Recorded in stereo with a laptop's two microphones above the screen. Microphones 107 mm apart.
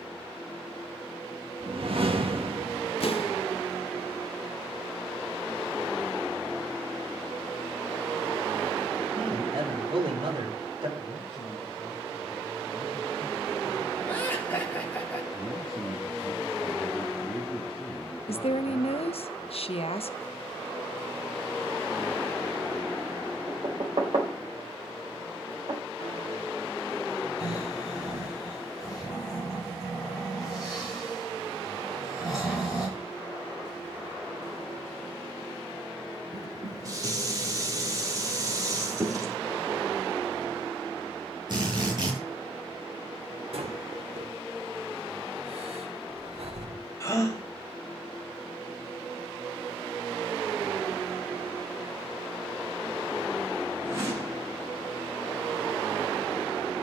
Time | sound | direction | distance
1.6 | a whoosh | 60° right (ahead or behind) | 1.7 m
3.0 | an explosion | 65° left (ahead or behind) | 1.1 m
9.1 | a man speaking | 50° right (ahead or behind) | 5 m
11.0 | a man speaking | 15° left (ahead or behind) | 6.5 m
14.0 | laughter | 15° left (ahead or behind) | 3 m
15.3 | a man speaking | 5° left (ahead or behind) | 2.5 m
18.3 | a woman speaking | 65° left (ahead or behind) | 0.9 m
23.5 | knocking | 50° right (ahead or behind) | 4 m
27.4 | snoring | centre (ahead or behind) | 7.5 m
36.3 | dishes clattering | 35° right (ahead or behind) | 2.5 m
41.5 | a drill | 40° right (ahead or behind) | 9.5 m
43.5 | breathing | 70° right (ahead or behind) | 1.7 m
47.0 | a gasp | 30° left (ahead or behind) | 2.5 m
53.8 | a whoosh | 25° right (ahead or behind) | 10 m